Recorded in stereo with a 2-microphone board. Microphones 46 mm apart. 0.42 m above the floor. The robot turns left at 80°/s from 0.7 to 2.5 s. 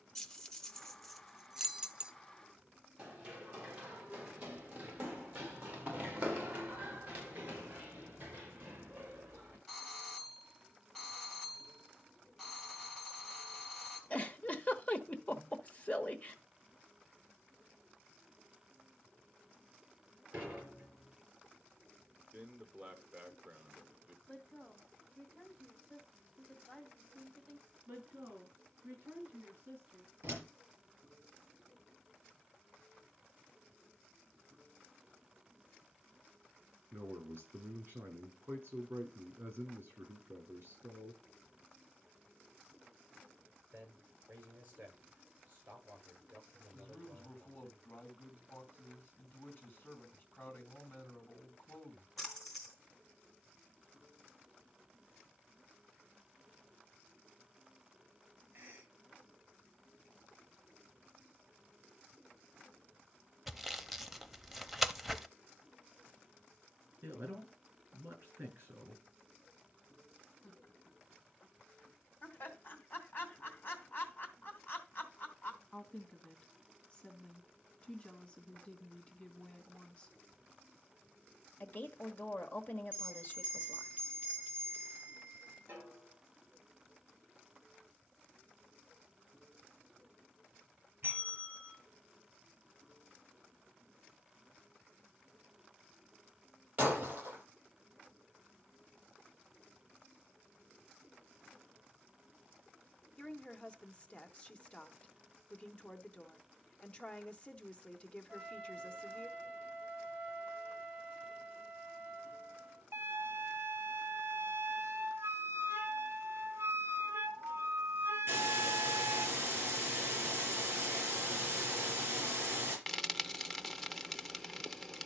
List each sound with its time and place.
0.1 s keys jangling: 15° left (ahead or behind), 0.6 m; by 2.1 s 20° right (ahead or behind), 0.6 m
3.0 s running footsteps: 25° right (ahead or behind), 4 m; by 9.6 s 35° right (ahead or behind), 7.5 m
9.7 s a doorbell: 5° left (ahead or behind), 3 m
14.1 s a giggle: 35° left (ahead or behind), 1.1 m
20.3 s dishes clattering: 25° right (ahead or behind), 5.5 m
22.2 s a man speaking: 20° right (ahead or behind), 1.1 m
24.3 s a woman speaking: 10° left (ahead or behind), 2.5 m
27.9 s a woman speaking: 50° right (ahead or behind), 5 m
30.2 s a door slam: 50° right (ahead or behind), 6 m
36.9 s a man speaking: 60° right (ahead or behind), 6 m
43.7 s a man speaking: 35° right (ahead or behind), 7 m
46.7 s a man speaking: 45° left (ahead or behind), 3.5 m
52.2 s a splash: centre (ahead or behind), 3.5 m
58.5 s a cough: 55° right (ahead or behind), 8.5 m
63.5 s sawing: centre (ahead or behind), 0.6 m
67.0 s a man speaking: 55° right (ahead or behind), 6 m
70.4 s laughter: 45° left (ahead or behind), 2.5 m
75.7 s a woman speaking: 25° left (ahead or behind), 2.5 m
81.6 s a woman speaking: 50° left (ahead or behind), 1.2 m
82.9 s a bell: 25° right (ahead or behind), 4 m
85.7 s a snare drum: 45° right (ahead or behind), 8.5 m
91.0 s a bell: 50° right (ahead or behind), 7.5 m
96.8 s breaking glass: 40° right (ahead or behind), 8 m
103.2 s a woman speaking: 30° left (ahead or behind), 0.9 m
108.3 s a flute: 30° right (ahead or behind), 4.5 m
112.9 s a flute: 60° right (ahead or behind), 1.6 m
118.3 s a hiss: 55° right (ahead or behind), 7.5 m
122.9 s frying: 10° left (ahead or behind), 0.6 m